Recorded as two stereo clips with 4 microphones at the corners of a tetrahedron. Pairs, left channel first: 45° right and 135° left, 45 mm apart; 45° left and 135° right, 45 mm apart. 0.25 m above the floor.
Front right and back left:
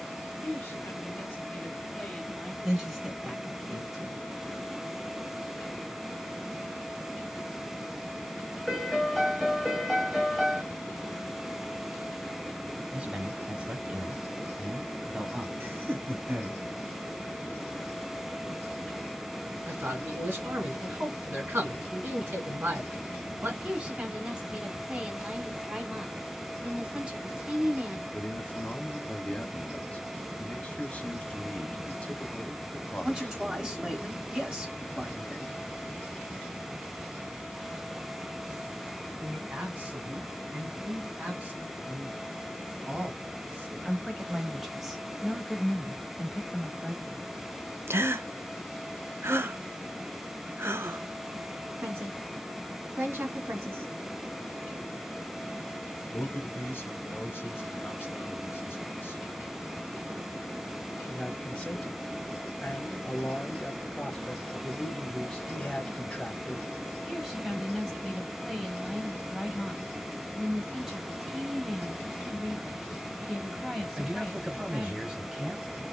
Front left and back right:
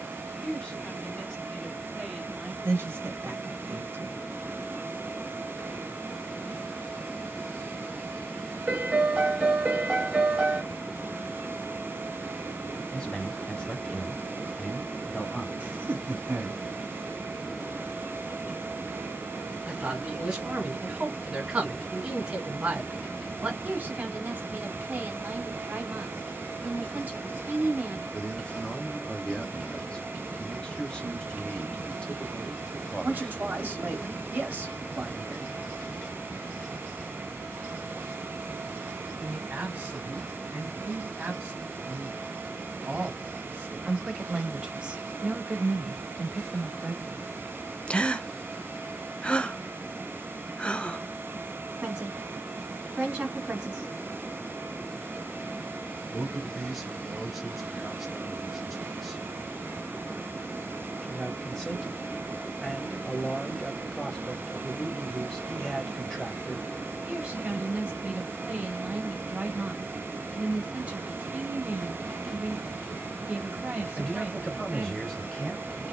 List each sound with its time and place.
0.4 s a woman speaking: 25° right, 1.9 m; by 2.5 s 95° right, 1.5 m
2.6 s a woman speaking: 150° right, 1.8 m
8.7 s a piano: 130° right, 1.4 m
12.9 s a man speaking: 100° left, 1.1 m
15.6 s laughter: 175° left, 2 m
19.7 s a man speaking: 160° left, 2 m
23.6 s a woman speaking: 165° right, 1.8 m
28.1 s a man speaking: 10° right, 1.1 m
33.0 s a man speaking: 155° right, 1.6 m
39.2 s a man speaking: straight behind, 2.5 m
43.9 s a woman speaking: 140° right, 1.1 m
47.9 s a gasp: 110° left, 0.5 m
51.8 s a woman speaking: 165° left, 1.8 m
56.1 s a man speaking: 45° right, 2.5 m
61.0 s a man speaking: 25° right, 0.9 m
67.1 s a woman speaking: 150° right, 1.2 m
74.0 s a man speaking: 110° left, 1.6 m